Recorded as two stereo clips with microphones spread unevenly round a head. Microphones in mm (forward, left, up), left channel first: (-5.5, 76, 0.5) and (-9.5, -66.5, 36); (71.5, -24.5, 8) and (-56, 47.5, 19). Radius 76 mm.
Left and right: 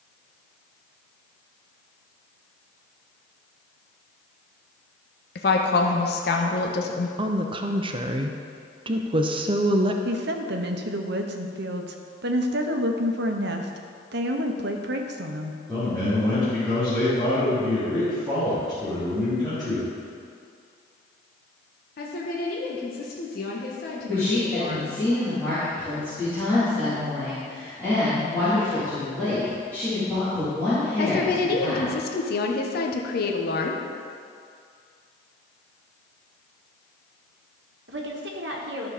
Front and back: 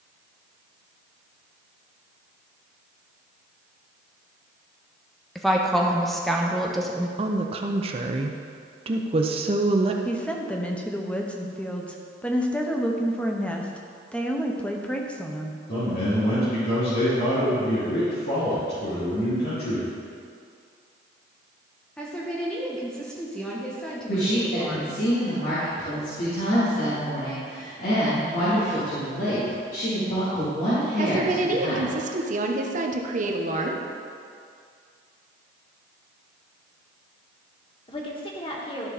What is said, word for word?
If I call him a scoundrel, it doesn't m On the contrary, Duke was so ele He sent them into the woods and fields, but instead of looking for a nest, they only played pranks on him. Some men went because they thought it would be a great frolic to go to a new country. Has there been any inconsistency on his side to The make it sheep had been far? seen in the marketplace three times that morning, and, quite a filthy lake, she had bought the one Has there hare been to any have. inconsistency on his side to create alarm? We can stick it out here with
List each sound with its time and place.
5.3 s a woman speaking: 60° left, 1.2 m
7.2 s a woman speaking: 150° right, 0.6 m
10.1 s a woman speaking: 110° right, 0.9 m
15.7 s a man speaking: 5° right, 3.5 m
22.0 s a woman speaking: 55° left, 1.2 m
24.1 s a woman speaking: 5° left, 3 m
31.0 s a woman speaking: 110° left, 1.0 m
37.9 s a woman speaking: 90° right, 1.5 m